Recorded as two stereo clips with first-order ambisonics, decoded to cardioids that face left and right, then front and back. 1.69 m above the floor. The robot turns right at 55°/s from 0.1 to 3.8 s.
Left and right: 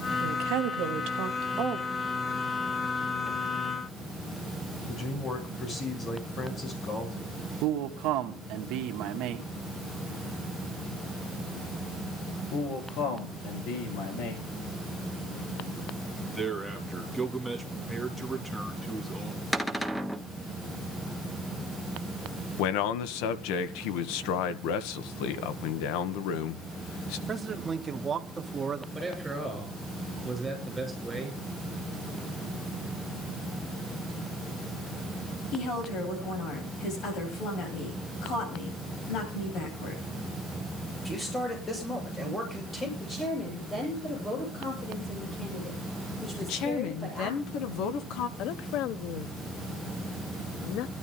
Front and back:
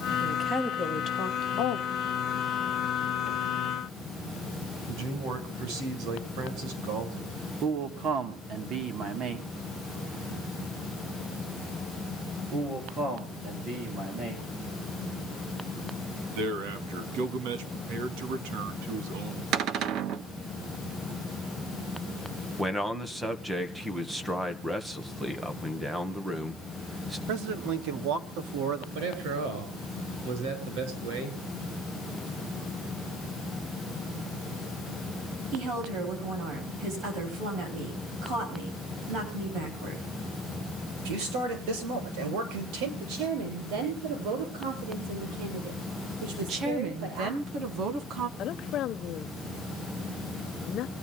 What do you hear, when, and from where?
0.2 s a woman speaking: 105° right, 2.5 m; by 1.8 s 15° right, 2.5 m
4.9 s a man speaking: 155° left, 6.5 m
7.6 s a man speaking: 125° right, 2.5 m
12.5 s a man speaking: 120° left, 8.5 m
16.3 s a man speaking: straight behind, 3 m
19.5 s a cupboard door: straight behind, 1.0 m
22.6 s a man speaking: 95° left, 1.5 m
27.3 s a man speaking: 165° right, 2.5 m
28.9 s a man speaking: 170° right, 8.5 m
35.5 s a woman speaking: 135° left, 9.5 m
41.0 s a man speaking: 170° left, 7.5 m
43.0 s a woman speaking: 165° left, 8 m
46.4 s a woman speaking: 130° left, 2.0 m
48.4 s a woman speaking: 55° left, 1.1 m